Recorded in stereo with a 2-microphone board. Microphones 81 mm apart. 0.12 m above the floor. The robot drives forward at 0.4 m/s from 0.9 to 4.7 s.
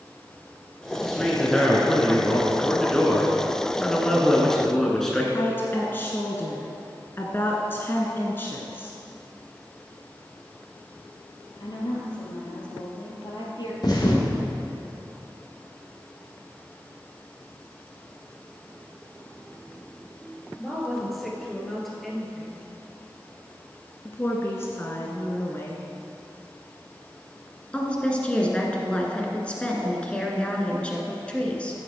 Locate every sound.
0.9 s a man speaking: 5° left (ahead or behind), 1.9 m
5.3 s a woman speaking: 25° left (ahead or behind), 1.1 m
11.6 s a woman speaking: 60° left (ahead or behind), 2.5 m
13.8 s a thud: 55° left (ahead or behind), 3.5 m
20.6 s a woman speaking: centre (ahead or behind), 2.5 m
24.1 s a woman speaking: 30° left (ahead or behind), 1.2 m
27.7 s a woman speaking: 15° left (ahead or behind), 1.7 m